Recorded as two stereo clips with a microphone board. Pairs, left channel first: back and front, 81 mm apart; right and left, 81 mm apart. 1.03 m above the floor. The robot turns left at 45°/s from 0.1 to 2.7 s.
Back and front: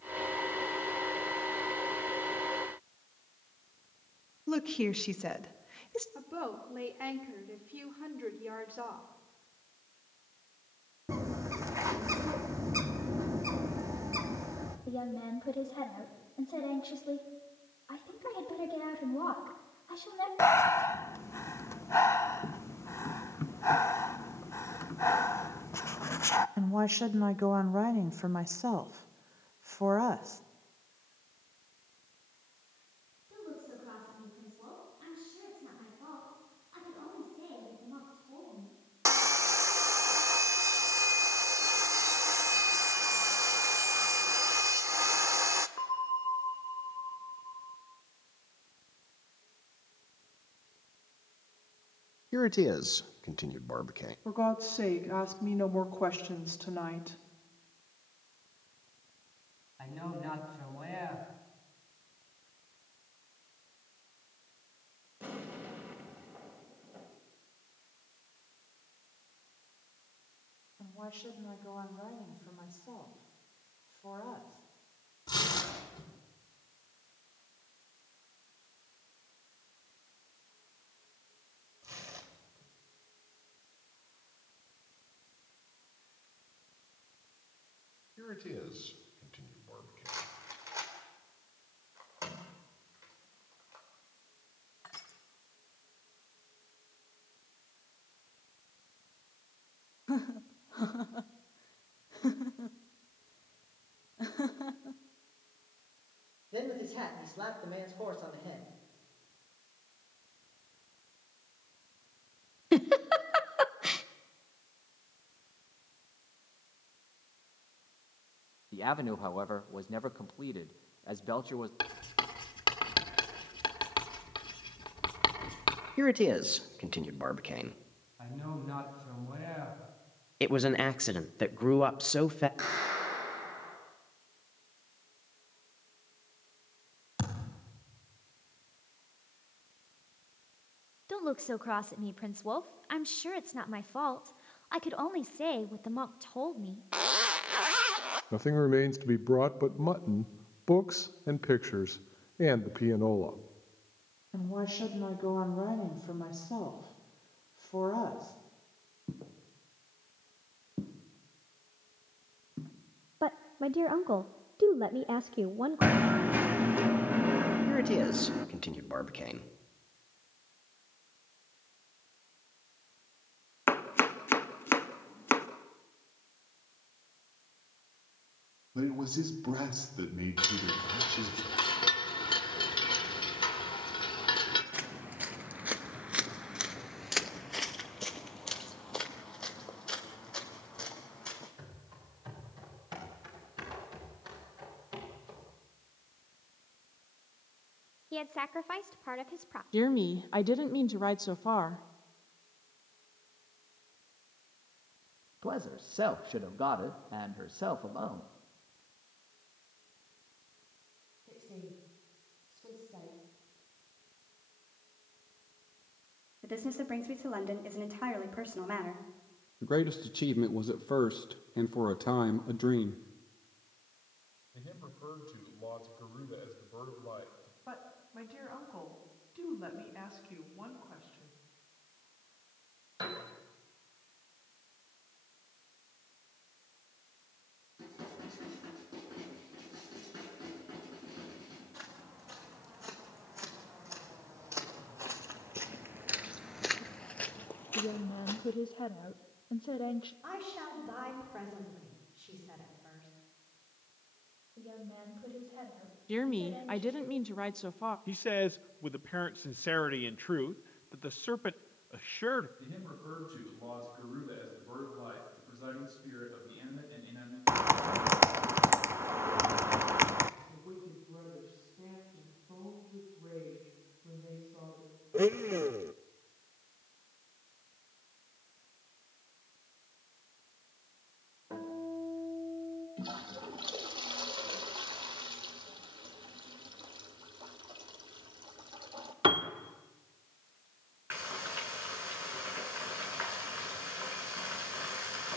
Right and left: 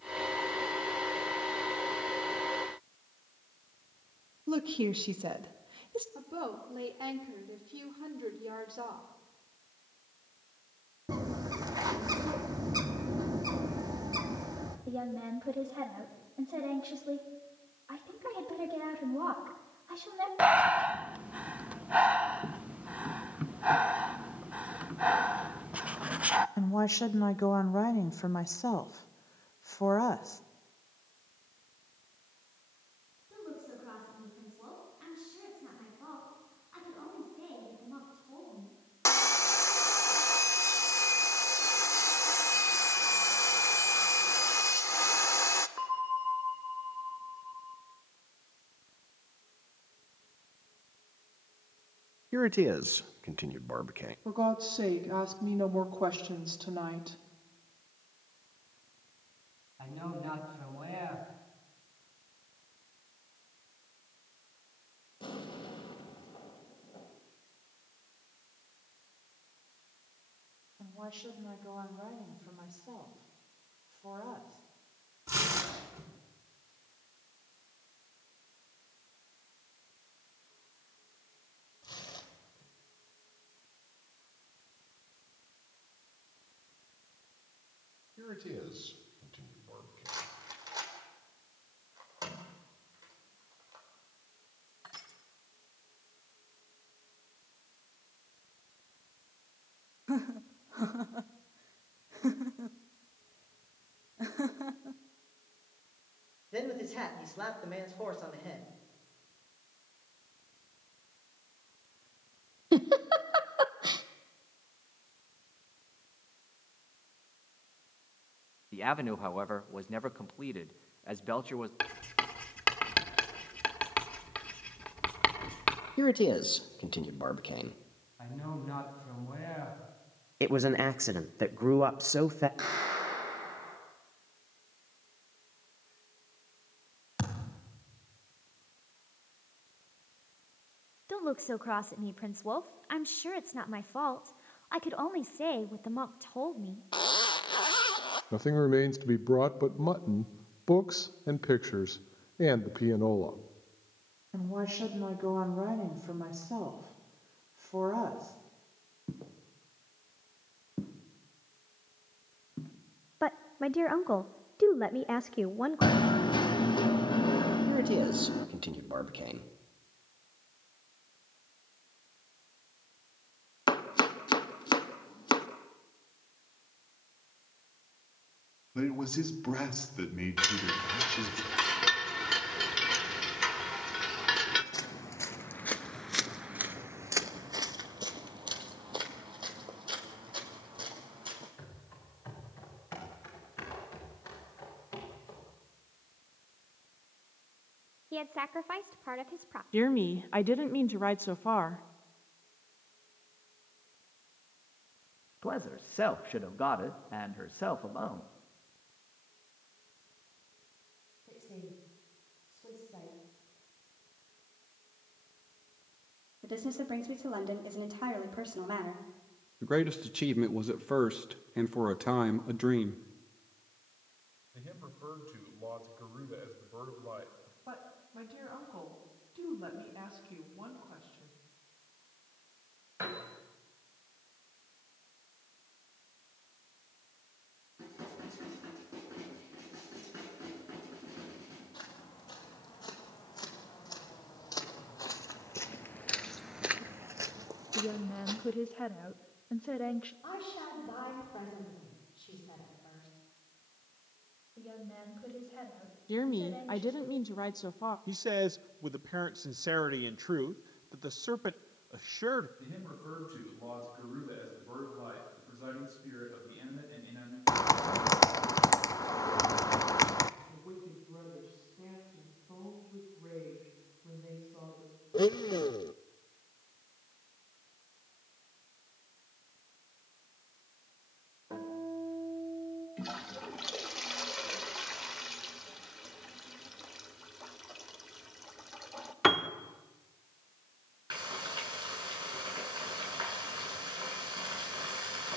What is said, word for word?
Look here, she said. It's A boat lay anchored a few hundred yards off. The young man put his head out and said anxiously, "I think I had better get out and walk. I shall never..." And why shouldn't I go on writing for myself, for us? Don't look so cross at me, Prince Wolf. I'm sure it's not my fault. I could only say what the moths told me. Here it is, continued Barbicane. For God's sake, ask me no more questions tonight. I know not from where. And why shouldn't I go on writing for myself, for us? Here it is, continued Barbicane. Then with his hat he slapped the man's horse on the head. The avenue, however, was never completed, as Belcher was... Here it is, continued Barbicane. I know not from where. It was an accident that grew up so fast. Don't look so cross at me, Prince Wolf. I'm sure it's not my fault. I could only say what the monk told me. Nothing remains to be brought but mutton, books, and pictures, and the pianola. And why shouldn't I go on writing for myself, for us? But, my dear uncle, do let me ask you one question. Here it is, continued Barbicane. But it was his breast that made Peter catch his breath. He had sacrificed part of his property. Dear me, I didn't mean to ride so far. Twas herself should have got it, and herself alone. Pixie, Swiss side. The business that brings me to London is an entirely personal matter. The greatest achievement was at first, and for a time, a dream. The hymn referred to lauds Garuda as the bird of light. But, my dear uncle, do let me ask you one question. The young man put his head out and said anxiously, "I shall die presently," she said at first. The young man put his head out. Dear me, I didn't mean to ride so far. He says, with apparent sincerity and truth, that the serpent assured... The hymn referred to lauds Garuda as the bird of light, the presiding spirit of the animate and inanimate... The wicked brothers stamped and foamed with rage when they saw the...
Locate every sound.
4.5 s a woman speaking: 95° left, 1.4 m
6.2 s a woman speaking: 70° left, 3 m
11.1 s a bird: 50° left, 1.8 m
14.9 s a woman speaking: 135° left, 4.5 m
20.4 s breathing: 155° left, 0.5 m
26.6 s a woman speaking: 45° right, 0.9 m
33.3 s a woman speaking: 10° left, 10 m
39.0 s sawing: 45° right, 0.9 m
45.8 s a bell: 155° left, 1.3 m
52.3 s a man speaking: 150° left, 0.5 m
54.2 s a woman speaking: 115° left, 2 m
59.8 s a man speaking: 80° left, 8.5 m
65.2 s an explosion: 70° right, 3 m
70.8 s a woman speaking: 120° left, 4 m
75.3 s tearing paper: 140° left, 5 m
81.8 s tearing paper: 50° right, 3 m
88.2 s a man speaking: 100° left, 4.5 m
90.0 s a rattle: 50° left, 4.5 m
94.8 s crushing: 125° left, 3 m
100.1 s laughter: 140° left, 0.8 m
106.5 s a man speaking: 10° left, 5 m
112.7 s a giggle: 85° left, 0.7 m
118.7 s a man speaking: 165° right, 0.8 m
121.8 s writing: 165° right, 1.8 m
126.0 s a man speaking: 75° right, 1.0 m
128.2 s a man speaking: 25° right, 7 m
130.4 s a man speaking: 105° left, 0.8 m
132.6 s a clap: 50° left, 9 m
137.2 s a thud: 15° right, 4 m
141.1 s a woman speaking: 120° right, 0.7 m
146.9 s a zipper: 75° right, 0.6 m
148.3 s a man speaking: 130° right, 0.6 m
154.3 s a woman speaking: 145° left, 2.5 m
159.1 s footsteps: 45° left, 2.5 m; by 162.7 s 40° right, 3 m
163.2 s a woman speaking: 5° right, 0.5 m
165.8 s knocking: 70° right, 1.0 m
167.7 s a man speaking: 100° left, 1.4 m
173.7 s chopping: 115° right, 0.9 m
178.8 s a man speaking: 10° right, 2.5 m
180.4 s a chime: 175° left, 2 m
184.7 s footsteps: 65° right, 1.5 m; by 191.5 s 100° left, 4 m
191.6 s running footsteps: 25° right, 8 m; by 195.5 s 35° right, 11 m
198.1 s a woman speaking: 120° left, 0.8 m
199.7 s a woman speaking: 150° right, 0.7 m
205.4 s a man speaking: 20° right, 1.1 m
211.2 s a woman speaking: 35° right, 5.5 m
216.4 s a woman speaking: 65° left, 3 m
219.6 s a man speaking: 170° left, 0.8 m
224.5 s a man speaking: 145° left, 4.5 m
227.7 s a woman speaking: 75° left, 6.5 m
233.0 s a piano: 35° left, 7 m
237.8 s dishes clattering: 35° left, 9.5 m
241.7 s footsteps: 55° right, 5.5 m; by 248.4 s 120° left, 2.5 m
247.8 s a woman speaking: 165° right, 0.9 m
250.2 s a woman speaking: 55° right, 6 m
254.6 s a woman speaking: 5° right, 6.5 m
256.1 s a woman speaking: 100° right, 0.8 m
258.1 s a man speaking: 115° left, 0.5 m
262.6 s a man speaking: 40° left, 7.5 m
267.5 s typing on a keyboard: 50° right, 0.6 m
270.5 s a woman speaking: 15° left, 9 m
275.1 s a blender: 60° right, 0.5 m
281.5 s a guitar: 50° left, 4.5 m
283.0 s a toilet flushing: 5° left, 1.6 m
289.2 s a piano: straight ahead, 1.6 m
291.1 s frying: 60° left, 6.5 m